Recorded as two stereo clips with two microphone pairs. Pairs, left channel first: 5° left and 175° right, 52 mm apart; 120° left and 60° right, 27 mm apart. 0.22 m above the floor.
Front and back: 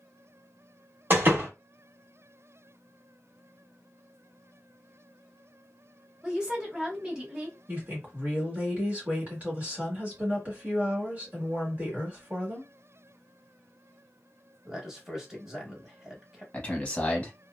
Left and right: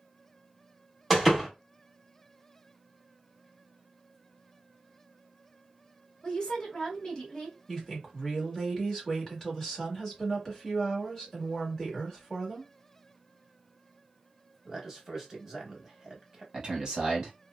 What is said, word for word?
Will you send it round immediately? You think real ladies wait until the sun has been up a few hours and warmed the earth for them? Let us first examine the head. I turned aside.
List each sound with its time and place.
1.1 s a door slam: 155° right, 1.0 m
6.2 s a woman speaking: 125° left, 1.2 m
7.7 s a woman speaking: 175° left, 1.3 m
14.7 s a man speaking: 120° right, 1.0 m
16.5 s a man speaking: 40° right, 1.1 m